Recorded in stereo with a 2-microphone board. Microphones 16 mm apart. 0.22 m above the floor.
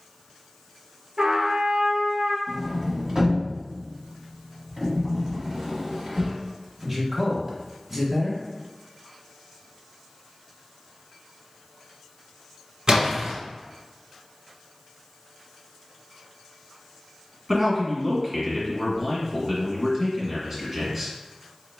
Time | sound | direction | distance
1.2 | a trumpet | 80° right | 0.8 m
2.5 | a sliding door | 35° right (ahead or behind) | 1.3 m
6.8 | a man speaking | 20° right (ahead or behind) | 1.0 m
12.9 | a splash | 55° right (ahead or behind) | 1.4 m
17.5 | a man speaking | 20° right (ahead or behind) | 1.6 m